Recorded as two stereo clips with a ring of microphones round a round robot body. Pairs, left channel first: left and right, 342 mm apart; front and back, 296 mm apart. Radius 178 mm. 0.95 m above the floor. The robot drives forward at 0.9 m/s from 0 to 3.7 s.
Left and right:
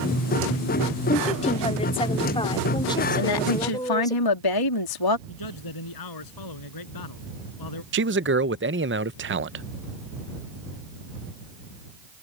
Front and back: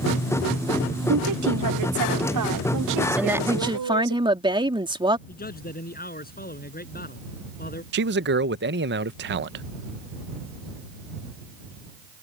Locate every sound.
1.1 s a woman speaking: 160° left; by 4.2 s 170° left
3.2 s a woman speaking: 95° left; by 5.2 s 105° left
5.3 s a man speaking: 60° left
7.9 s a man speaking: 135° right